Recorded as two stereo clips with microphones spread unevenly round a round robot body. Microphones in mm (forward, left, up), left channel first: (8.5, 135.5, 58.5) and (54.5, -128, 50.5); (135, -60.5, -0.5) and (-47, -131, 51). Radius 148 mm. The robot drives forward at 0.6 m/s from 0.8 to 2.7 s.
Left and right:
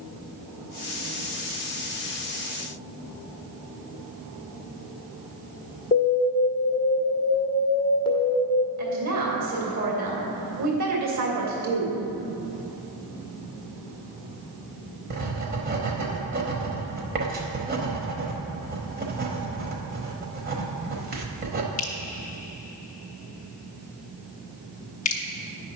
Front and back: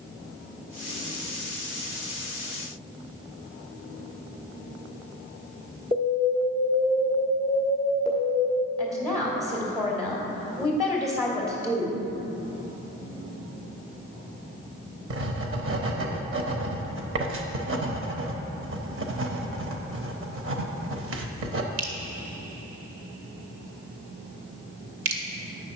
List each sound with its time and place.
5.9 s an alarm: 165° left, 1.5 m
8.8 s a woman speaking: 80° right, 3 m
15.1 s writing: 140° right, 0.9 m
21.8 s dripping: 165° left, 0.5 m